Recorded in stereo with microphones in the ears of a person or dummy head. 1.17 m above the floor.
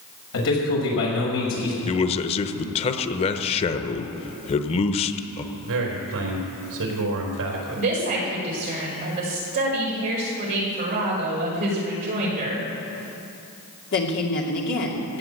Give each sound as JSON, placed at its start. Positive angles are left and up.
{"t": 0.3, "sound": "a man speaking", "side_deg": 65, "distance_m": 6.0}
{"t": 1.9, "sound": "a man speaking", "side_deg": 35, "distance_m": 1.1}
{"t": 5.7, "sound": "a man speaking", "side_deg": -70, "distance_m": 4.0}
{"t": 7.8, "sound": "a woman speaking", "side_deg": -35, "distance_m": 5.5}
{"t": 13.9, "sound": "a woman speaking", "side_deg": 55, "distance_m": 2.5}